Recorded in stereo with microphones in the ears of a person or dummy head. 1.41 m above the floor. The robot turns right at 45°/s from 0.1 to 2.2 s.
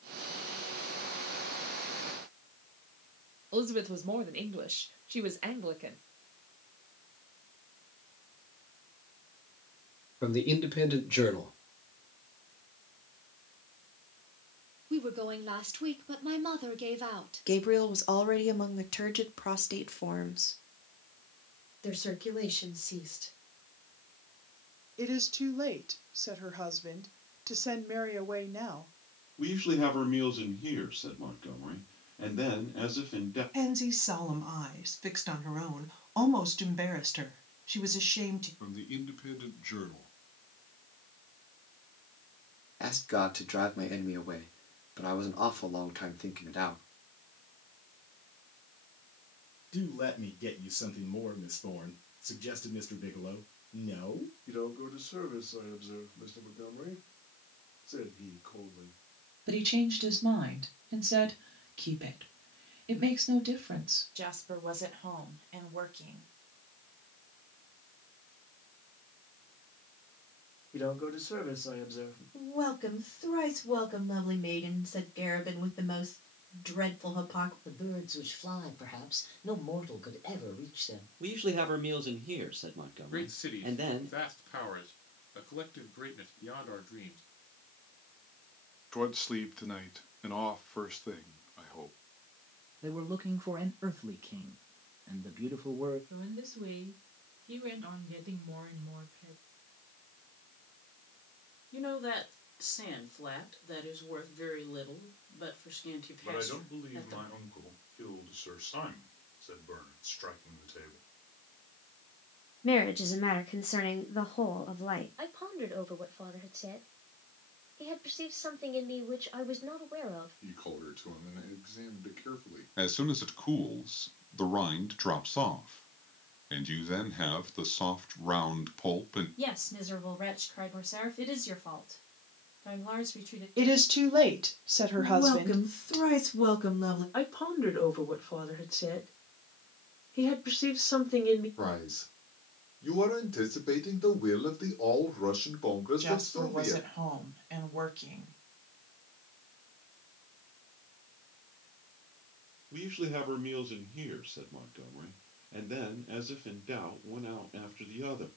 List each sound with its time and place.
3.5 s a woman speaking: 50° right (ahead or behind), 0.6 m
10.2 s a man speaking: 15° left (ahead or behind), 0.6 m
14.9 s a woman speaking: 25° right (ahead or behind), 0.8 m
17.5 s a woman speaking: 50° left (ahead or behind), 0.6 m
21.8 s a woman speaking: 45° left (ahead or behind), 2 m
25.0 s a woman speaking: 15° right (ahead or behind), 0.6 m
29.4 s a man speaking: 25° left (ahead or behind), 1.8 m
33.5 s a woman speaking: 15° right (ahead or behind), 1.3 m
38.6 s a man speaking: 75° left (ahead or behind), 1.1 m
42.8 s a man speaking: 50° left (ahead or behind), 2 m
49.7 s a man speaking: 55° left (ahead or behind), 1.3 m
54.5 s a man speaking: 45° left (ahead or behind), 2 m
59.5 s a woman speaking: 70° right (ahead or behind), 1.4 m
64.2 s a woman speaking: 60° right (ahead or behind), 1.0 m
70.7 s a man speaking: 5° left (ahead or behind), 1.4 m
72.3 s a woman speaking: 15° left (ahead or behind), 1.9 m
77.7 s a man speaking: 10° left (ahead or behind), 1.5 m
81.2 s a man speaking: 50° right (ahead or behind), 0.9 m
83.1 s a man speaking: 65° left (ahead or behind), 1.8 m
88.9 s a man speaking: 5° right (ahead or behind), 0.7 m
92.8 s a man speaking: 20° right (ahead or behind), 0.5 m
96.1 s a woman speaking: 80° right, 1.2 m
101.7 s a woman speaking: 50° left (ahead or behind), 2.5 m
106.2 s a man speaking: 35° left (ahead or behind), 2.5 m
112.6 s a woman speaking: 25° left (ahead or behind), 0.6 m
115.2 s a woman speaking: 15° right (ahead or behind), 1.1 m
120.4 s a man speaking: 35° left (ahead or behind), 2 m
122.8 s a man speaking: 10° left (ahead or behind), 0.8 m
129.4 s a woman speaking: 20° left (ahead or behind), 1.3 m
133.6 s a woman speaking: 35° right (ahead or behind), 0.9 m
135.0 s a woman speaking: 60° left (ahead or behind), 2 m
137.1 s a woman speaking: 10° left (ahead or behind), 1.2 m
141.6 s a man speaking: 25° left (ahead or behind), 2.0 m
146.0 s a woman speaking: 55° right (ahead or behind), 1.5 m
152.7 s a man speaking: 45° right (ahead or behind), 0.9 m